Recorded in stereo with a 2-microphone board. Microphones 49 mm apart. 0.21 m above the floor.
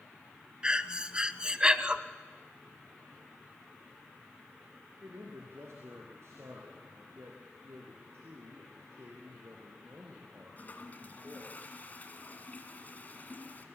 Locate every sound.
0.6 s breathing: 20° right (ahead or behind), 0.6 m
5.0 s a man speaking: 70° right (ahead or behind), 3 m
10.6 s a toilet flushing: 40° left (ahead or behind), 1.6 m